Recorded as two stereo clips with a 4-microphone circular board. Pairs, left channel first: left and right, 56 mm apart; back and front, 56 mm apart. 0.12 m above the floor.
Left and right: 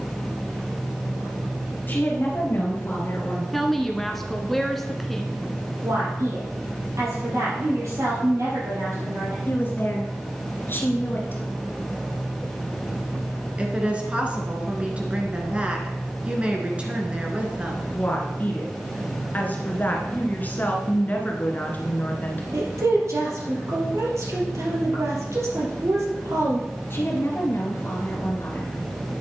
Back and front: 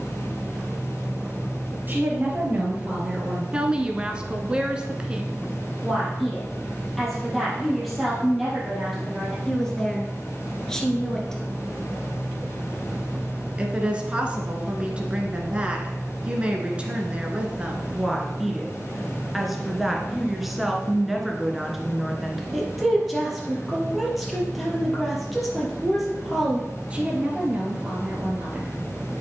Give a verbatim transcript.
She had never known father or... Tell me, you rascal, where is the pig? Why, Edith, as for that, you yourself never go down to the north. He was there. She knew it. If it is possible for me to bring them back, you may return there with them. Why, Edith, as for that, you yourself never go down to the north end. It did, Jasper. Go right straight down in the grass, just like Liz and Polly. She had never known father or mother.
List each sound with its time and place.
1.9 s a woman speaking: 45° left, 3 m; by 3.4 s 70° left, 2.5 m
3.5 s a woman speaking: 10° left, 1.1 m
5.8 s a woman speaking: 90° right, 4 m
9.5 s a woman speaking: 105° left, 1.7 m
13.6 s a woman speaking: 50° right, 1.7 m
17.9 s a woman speaking: 85° left, 1.6 m
22.5 s a woman speaking: 90° right, 3 m
26.9 s a woman speaking: 55° left, 2.0 m